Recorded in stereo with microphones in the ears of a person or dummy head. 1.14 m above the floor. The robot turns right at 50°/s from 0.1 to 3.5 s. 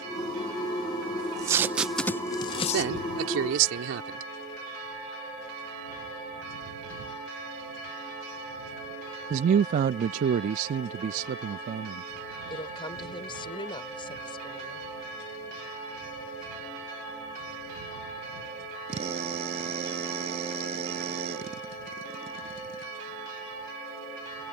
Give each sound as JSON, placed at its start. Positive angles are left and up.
{"t": 1.2, "sound": "tape being pulled", "side_deg": -25}
{"t": 2.7, "sound": "a man speaking", "azimuth_deg": -105}
{"t": 9.3, "sound": "a man speaking", "side_deg": -45}
{"t": 12.5, "sound": "a woman speaking", "side_deg": 30}
{"t": 18.9, "sound": "a drill", "side_deg": -35}